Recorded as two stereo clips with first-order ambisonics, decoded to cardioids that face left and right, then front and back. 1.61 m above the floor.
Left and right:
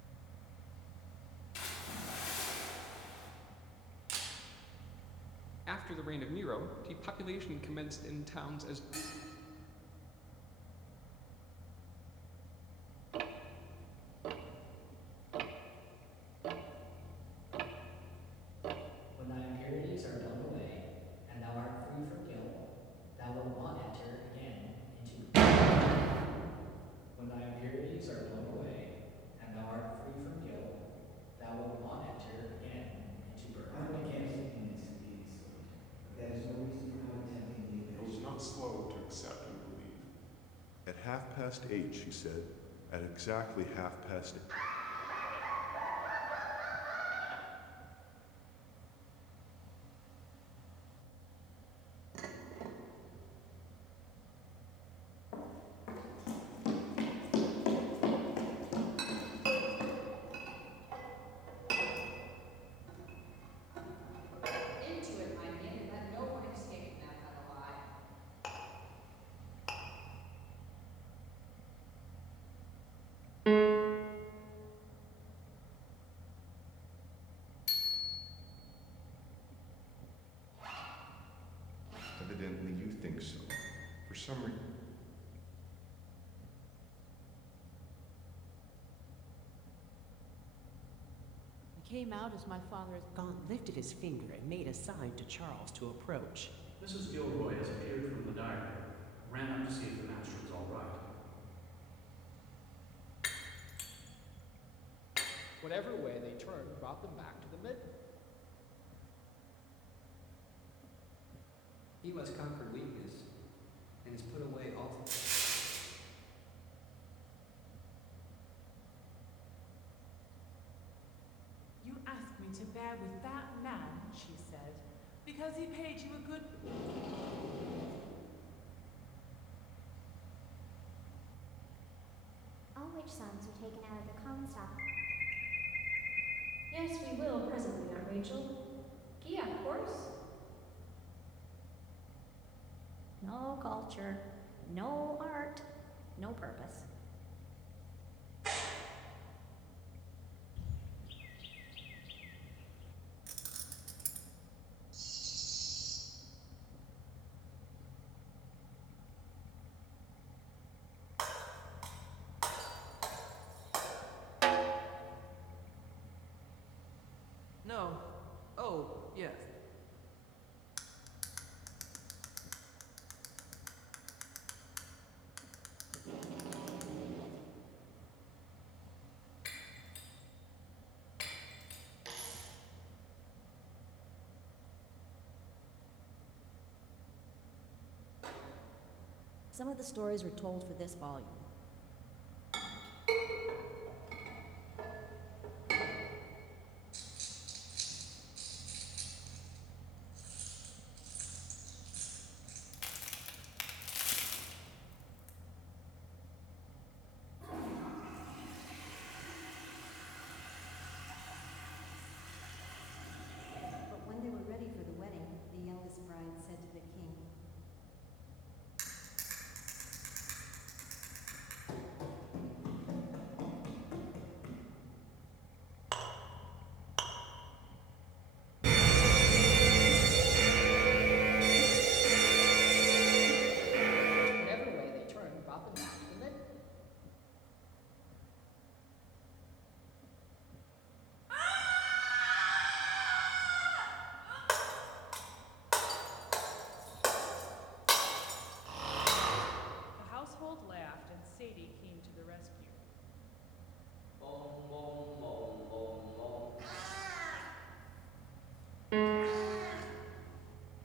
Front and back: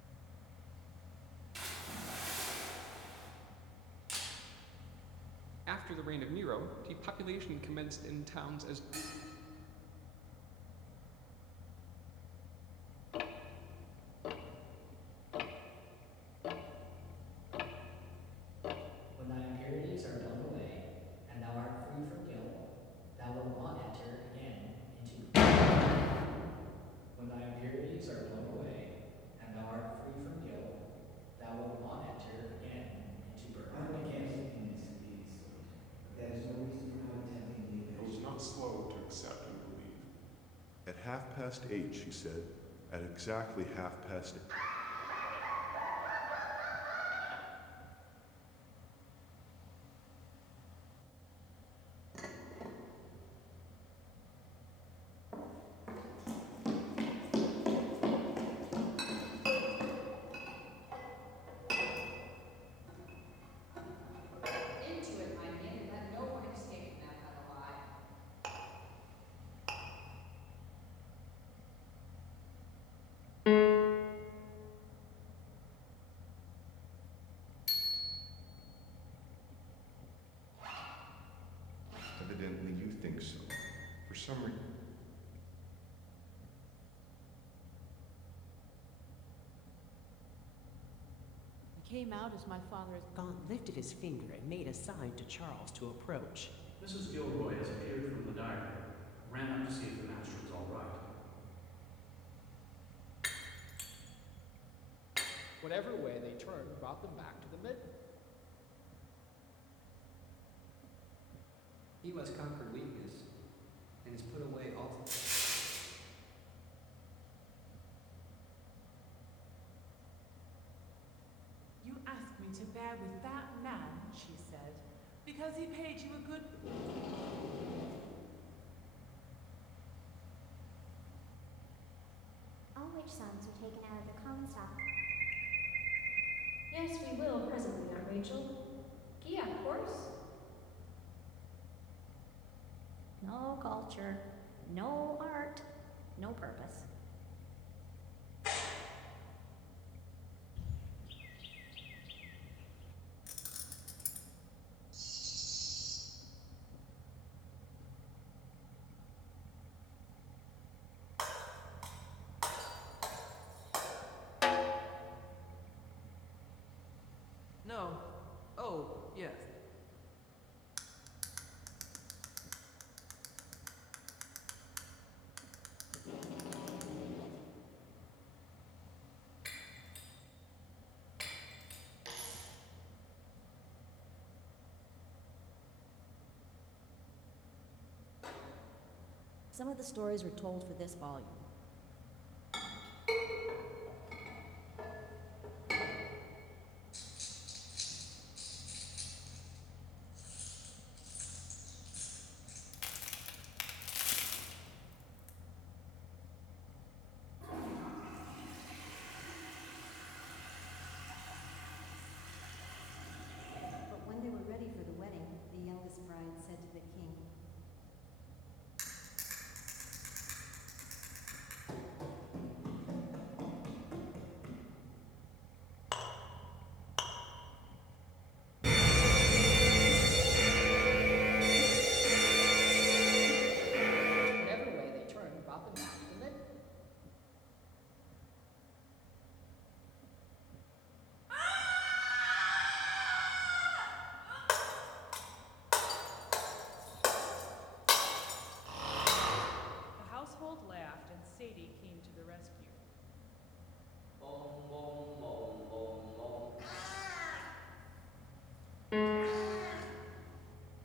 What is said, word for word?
After the reign of Nero, depopulation commenced in towns as when thy impurities are done away, and thou art free from guilt, thou wilt not enter again into when thy impurities are blown away, and thou art free from guilt, thou wilt not enter again into birth. I'm against in this being slowed. There is no reason for not attempting the event. I was not slow to accept and believe. At half past eight, she said. At exactly half past eight. Evidently, you think so. For some reason. I came out as my father had gone, lifted his finger, and made a sign to Charles to approach. Missus Gilroy has appeared from the diary. Ran up to see if the master was all right. Whatever way they turned brought them back to the mid. He must conquer weakness, and is put away altogether. You asked me to bear with that man, she said, because he paid you a good... All which sons were taken out of the Comstock. Yes, we will presently, Aunt Rachel. Yeah, of course. No culture, no art, no purpose. No. Oh, yes. Some of the stories were told for this volume. But when they were ready for the wedding, the youngest bride said to the king, Sadie came to the rescue. Boom, boom, boom, boom, boom.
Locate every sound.
1.5 s a splash: 115° left, 4 m
4.1 s a camera shutter: 105° right, 3.5 m
5.7 s a man speaking: 170° left, 0.8 m
8.9 s dishes clattering: 165° left, 6.5 m
13.1 s ticking: 45° right, 0.8 m
19.2 s a man speaking: 115° left, 5.5 m
25.3 s a door slam: 50° right, 1.6 m
27.2 s a man speaking: 140° left, 7 m
33.7 s a man speaking: 170° left, 6 m
38.0 s a man speaking: 175° left, 2.5 m
40.9 s a man speaking: 85° left, 0.9 m
44.5 s laughter: 165° right, 4 m
52.1 s dishes clattering: 110° right, 1.4 m
55.3 s running footsteps: 110° left, 4.5 m; by 59.9 s 75° left, 3.5 m
59.0 s a clink: 125° right, 3.5 m
64.8 s a woman speaking: 135° right, 5.5 m
68.4 s a clink: 150° left, 1.5 m
73.5 s a piano: 20° right, 0.9 m
77.7 s a bicycle bell: 65° left, 2.5 m
80.5 s a zipper: 160° right, 2.5 m
82.2 s a man speaking: 170° right, 1.4 m
83.5 s cutlery clinking: 95° right, 3.5 m
91.8 s a woman speaking: 145° right, 0.6 m
93.2 s a woman speaking: 55° right, 0.8 m
96.8 s a man speaking: 120° right, 6 m
103.2 s breaking glass: 90° left, 1.3 m
105.6 s a man speaking: 40° left, 1.0 m
112.0 s a man speaking: 130° left, 1.8 m
115.1 s an explosion: 125° right, 4 m
121.8 s a woman speaking: 135° left, 1.2 m
126.5 s tape being pulled: 45° left, 2 m
132.8 s a woman speaking: 170° right, 0.9 m
134.8 s an alarm: 165° left, 1.1 m
136.7 s a woman speaking: 25° right, 4 m
143.2 s a woman speaking: 165° right, 0.9 m
148.4 s tearing paper: 25° right, 3 m
150.6 s a bird: 50° left, 0.6 m
153.3 s keys jangling: 55° right, 1.3 m
154.9 s a rattle: 140° right, 2 m
161.2 s breaking glass: 125° right, 1.8 m
164.4 s a snare drum: 65° right, 0.8 m
167.6 s a woman speaking: 85° right, 0.8 m
170.8 s cutlery clinking: 145° left, 0.8 m
175.9 s tape being pulled: 45° right, 1.1 m
179.4 s breaking glass: 95° left, 2.5 m
182.1 s a dropped coin: 145° right, 3.5 m
188.2 s a microwave: 75° right, 2.5 m
189.5 s a woman speaking: 145° right, 0.5 m
192.5 s a clink: 95° right, 2.5 m
196.9 s a dropped coin: 85° right, 4.5 m
202.7 s a crack: 45° left, 1.4 m
207.4 s a toilet flushing: 170° right, 4.5 m
213.9 s a woman speaking: 35° left, 1.2 m
218.8 s cutlery clinking: 120° right, 4 m
221.7 s running footsteps: 105° left, 3 m; by 224.6 s 120° left, 4.5 m
225.9 s a clink: 60° right, 0.9 m
228.6 s a fire alarm: 110° right, 2 m
234.4 s a man speaking: 130° left, 1.3 m
235.8 s dishes clattering: 120° left, 6.5 m
241.3 s a scream: 125° right, 1.3 m
244.5 s breaking glass: 15° left, 1.4 m
248.7 s snoring: 150° right, 4 m
250.0 s a woman speaking: 65° left, 1.0 m
254.2 s singing: 100° left, 4 m
256.6 s a cat meowing: 50° right, 2.0 m
258.9 s a piano: 85° right, 1.3 m